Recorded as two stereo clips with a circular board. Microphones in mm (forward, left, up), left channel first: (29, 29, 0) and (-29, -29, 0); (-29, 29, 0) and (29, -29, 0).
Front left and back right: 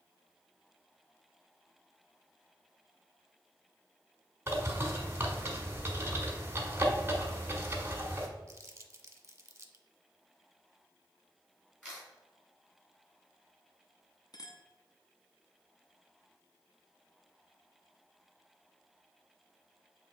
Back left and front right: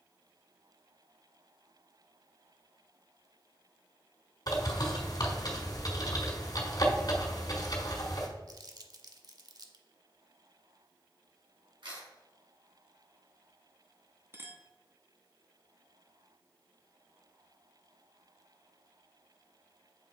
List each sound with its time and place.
4.5 s a bird: 165° left, 1.4 m
8.5 s crumpling: 80° right, 0.7 m
11.8 s a camera shutter: 40° right, 3 m
14.3 s a clink: 10° left, 0.8 m